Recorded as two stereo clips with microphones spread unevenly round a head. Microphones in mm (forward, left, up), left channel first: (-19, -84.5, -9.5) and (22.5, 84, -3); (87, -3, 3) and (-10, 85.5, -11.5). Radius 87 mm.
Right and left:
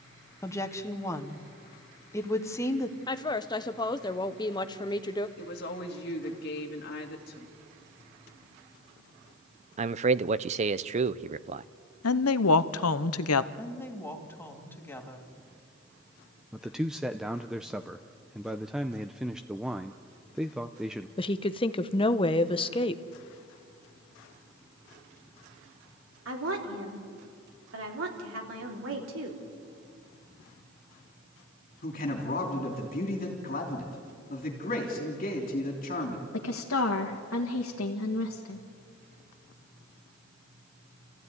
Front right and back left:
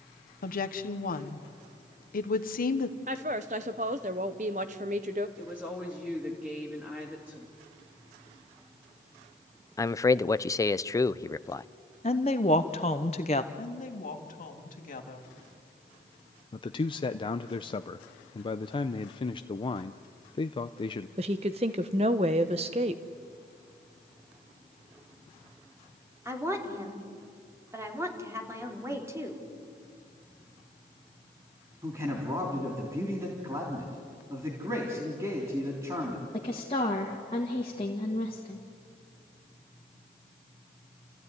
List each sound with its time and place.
0.4 s a woman speaking: 30° right, 1.2 m
3.1 s a woman speaking: 170° right, 0.9 m
5.4 s a woman speaking: 140° right, 2 m
9.8 s a man speaking: 25° left, 0.5 m
12.0 s a woman speaking: 100° right, 0.8 m
13.6 s a woman speaking: 25° right, 2.5 m
16.5 s a man speaking: 10° right, 0.5 m
21.2 s a woman speaking: 165° right, 0.8 m
26.2 s a woman speaking: 65° left, 3.5 m
31.8 s a man speaking: 150° right, 3 m
36.3 s a woman speaking: 100° right, 1.7 m